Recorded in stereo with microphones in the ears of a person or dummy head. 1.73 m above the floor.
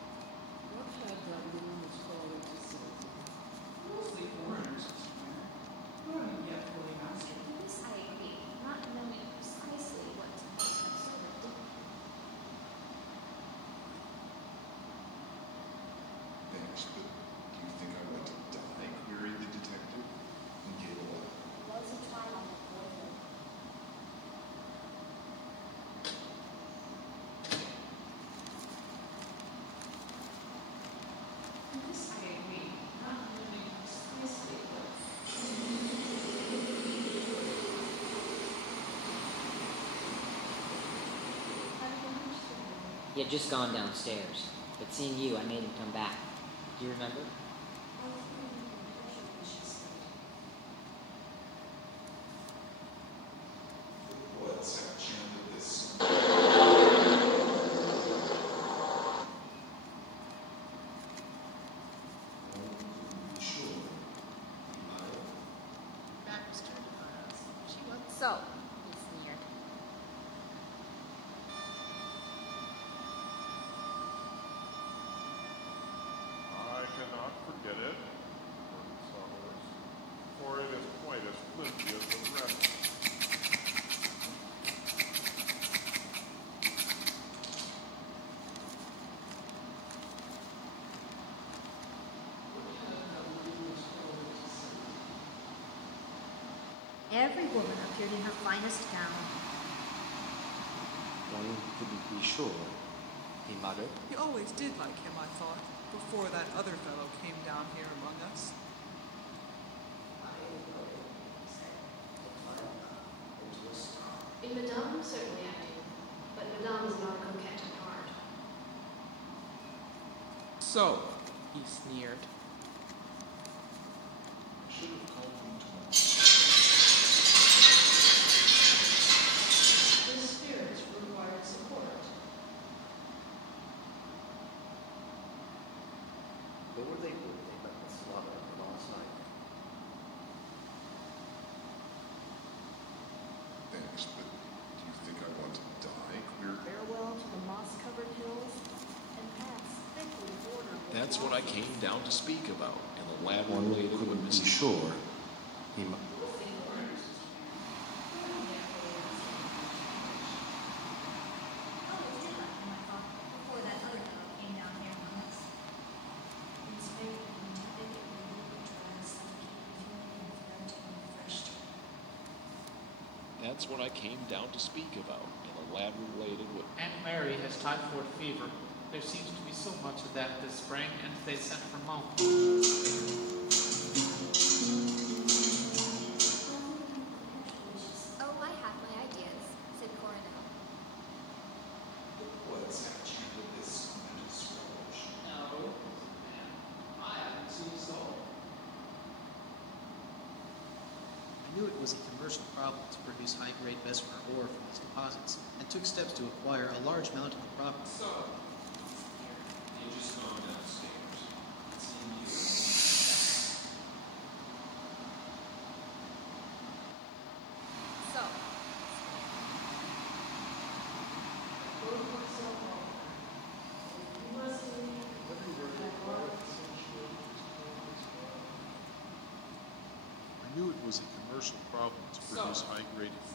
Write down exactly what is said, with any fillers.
Mostly foreigners, Mister Winter, who haven't yet fully mastered. Yes, I agree. Not knowing precisely what to make them so ridiculous. Thanks, but do you think I want to die? Queried the detective and gave a laugh. Loves a time on the board. Yes, I agree. Not knowing precisely what. He had just gone downstairs, but seeing you, I made him come back. Do you remember? What section of this? Sure. Back was turned upon us. She was so. He sneered. I cannot forget it, for it is quite as flimsy as the rest. Every woman appeared in her finest gown. One couldn't be sure, he muttered. He always did like him, I thought, before that other fellow came down here among us. In Madame, certainly I do. But Madame is not a coquette at heart. So, he sneered. I should have called him tomorrow. His spirits required support. But were they good? They let the slaughter last night. Thanks, but do you think I want to die? Queer. Farewell to the moss-covered hills and paths thickly bordered with. That's what I came down to speak about in the lab related with Missus Shore. He might. That's what I came down to speak about in a lab related with. Aunt Mary has typhoid fever. There seems to be so much of that this spring, and they sent for Mo. Oh, I have my ideas, said Coronel. What's that chance of this tremendous revolution? No, man, I haven't seen so. I knew it was a commercial problem to produce high-grade Bessemer ore from its deposits, and took steps to acquire a large amount of the property. So, you just gone downstairs. It's in you. So, I knew it was a commercial problem to produce so, high-grade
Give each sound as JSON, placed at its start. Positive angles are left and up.
{"t": 0.7, "sound": "a woman speaking", "side_deg": -45, "distance_m": 1.1}
{"t": 3.8, "sound": "a woman speaking", "side_deg": -15, "distance_m": 4.0}
{"t": 7.4, "sound": "a woman speaking", "side_deg": -75, "distance_m": 1.4}
{"t": 10.6, "sound": "a bell", "side_deg": -40, "distance_m": 4.5}
{"t": 16.5, "sound": "a man speaking", "side_deg": -45, "distance_m": 3.5}
{"t": 21.6, "sound": "a woman speaking", "side_deg": -15, "distance_m": 3.5}
{"t": 26.0, "sound": "a microwave", "side_deg": 70, "distance_m": 1.1}
{"t": 31.7, "sound": "a woman speaking", "side_deg": 65, "distance_m": 8.5}
{"t": 34.9, "sound": "a running tap", "side_deg": 20, "distance_m": 6.0}
{"t": 41.8, "sound": "a woman speaking", "side_deg": 25, "distance_m": 3.0}
{"t": 43.1, "sound": "a man speaking", "side_deg": 0, "distance_m": 0.9}
{"t": 48.0, "sound": "a woman speaking", "side_deg": 65, "distance_m": 6.0}
{"t": 54.0, "sound": "a man speaking", "side_deg": 50, "distance_m": 7.5}
{"t": 56.0, "sound": "a whoosh", "side_deg": 25, "distance_m": 0.6}
{"t": 62.4, "sound": "a man speaking", "side_deg": 85, "distance_m": 7.0}
{"t": 66.2, "sound": "a woman speaking", "side_deg": -70, "distance_m": 1.6}
{"t": 68.1, "sound": "a woman speaking", "side_deg": 20, "distance_m": 0.7}
{"t": 71.5, "sound": "a violin", "side_deg": -75, "distance_m": 2.5}
{"t": 76.5, "sound": "a man speaking", "side_deg": 20, "distance_m": 1.0}
{"t": 81.6, "sound": "scissors", "side_deg": -10, "distance_m": 0.6}
{"t": 87.3, "sound": "a pop", "side_deg": -40, "distance_m": 4.5}
{"t": 92.5, "sound": "a woman speaking", "side_deg": 80, "distance_m": 7.0}
{"t": 97.1, "sound": "a woman speaking", "side_deg": 65, "distance_m": 1.0}
{"t": 101.3, "sound": "a man speaking", "side_deg": -10, "distance_m": 1.1}
{"t": 104.1, "sound": "a woman speaking", "side_deg": -60, "distance_m": 0.8}
{"t": 110.1, "sound": "a man speaking", "side_deg": 70, "distance_m": 7.0}
{"t": 114.4, "sound": "a woman speaking", "side_deg": 0, "distance_m": 6.0}
{"t": 120.6, "sound": "a woman speaking", "side_deg": -55, "distance_m": 0.5}
{"t": 124.6, "sound": "a man speaking", "side_deg": -30, "distance_m": 3.0}
{"t": 125.9, "sound": "a chime", "side_deg": -25, "distance_m": 6.5}
{"t": 130.0, "sound": "a woman speaking", "side_deg": -40, "distance_m": 8.5}
{"t": 136.8, "sound": "a man speaking", "side_deg": 45, "distance_m": 1.6}
{"t": 143.7, "sound": "a man speaking", "side_deg": -55, "distance_m": 1.9}
{"t": 146.7, "sound": "a woman speaking", "side_deg": -5, "distance_m": 1.5}
{"t": 150.9, "sound": "a man speaking", "side_deg": 65, "distance_m": 1.0}
{"t": 153.5, "sound": "a man speaking", "side_deg": -20, "distance_m": 1.0}
{"t": 156.1, "sound": "a woman speaking", "side_deg": 40, "distance_m": 7.5}
{"t": 161.8, "sound": "a woman speaking", "side_deg": 55, "distance_m": 2.5}
{"t": 166.7, "sound": "a woman speaking", "side_deg": -40, "distance_m": 6.5}
{"t": 173.4, "sound": "a man speaking", "side_deg": -30, "distance_m": 0.6}
{"t": 176.8, "sound": "a man speaking", "side_deg": 5, "distance_m": 2.0}
{"t": 182.2, "sound": "a guitar", "side_deg": -35, "distance_m": 9.0}
{"t": 186.5, "sound": "a woman speaking", "side_deg": 45, "distance_m": 3.0}
{"t": 188.2, "sound": "a woman speaking", "side_deg": -70, "distance_m": 1.3}
{"t": 192.1, "sound": "a man speaking", "side_deg": 40, "distance_m": 4.0}
{"t": 195.1, "sound": "a man speaking", "side_deg": 20, "distance_m": 3.5}
{"t": 201.4, "sound": "a man speaking", "side_deg": 85, "distance_m": 1.0}
{"t": 207.8, "sound": "a woman speaking", "side_deg": 40, "distance_m": 5.0}
{"t": 209.7, "sound": "a man speaking", "side_deg": -70, "distance_m": 4.5}
{"t": 212.2, "sound": "a hiss", "side_deg": 15, "distance_m": 2.5}
{"t": 218.0, "sound": "a woman speaking", "side_deg": -25, "distance_m": 0.9}
{"t": 221.6, "sound": "a woman speaking", "side_deg": 20, "distance_m": 6.5}
{"t": 225.3, "sound": "a man speaking", "side_deg": -10, "distance_m": 3.0}
{"t": 230.4, "sound": "a man speaking", "side_deg": 80, "distance_m": 0.6}
{"t": 232.2, "sound": "a woman speaking", "side_deg": 30, "distance_m": 2.0}